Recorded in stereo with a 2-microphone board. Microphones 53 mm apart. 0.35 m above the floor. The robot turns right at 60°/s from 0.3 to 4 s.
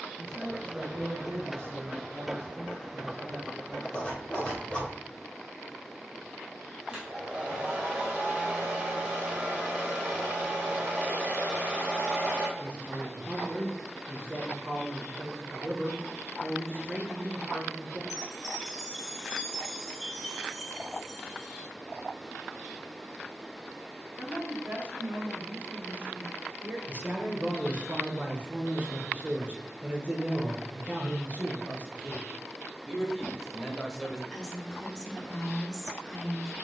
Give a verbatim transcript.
Besides the Cambridge history, I was struck by the Oxford history. It was Congress instead of calling the place the river and making it hard to say. How much is that known? Scattered is followed by formula secretaries, but it didn't know counting two parts of it. He repeats, and ends our service as the course of ours, and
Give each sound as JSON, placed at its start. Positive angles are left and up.
{"t": 0.2, "sound": "a man speaking", "azimuth_deg": -175, "distance_m": 1.8}
{"t": 3.9, "sound": "a zipper", "side_deg": 25, "distance_m": 1.9}
{"t": 6.9, "sound": "a hair dryer", "side_deg": -20, "distance_m": 1.6}
{"t": 12.6, "sound": "a man speaking", "side_deg": -20, "distance_m": 1.2}
{"t": 18.1, "sound": "a chime", "side_deg": 0, "distance_m": 0.8}
{"t": 24.2, "sound": "a woman speaking", "side_deg": -35, "distance_m": 1.4}
{"t": 26.9, "sound": "a man speaking", "side_deg": -30, "distance_m": 1.0}
{"t": 32.9, "sound": "a man speaking", "side_deg": 5, "distance_m": 1.1}
{"t": 34.3, "sound": "a woman speaking", "side_deg": 15, "distance_m": 1.2}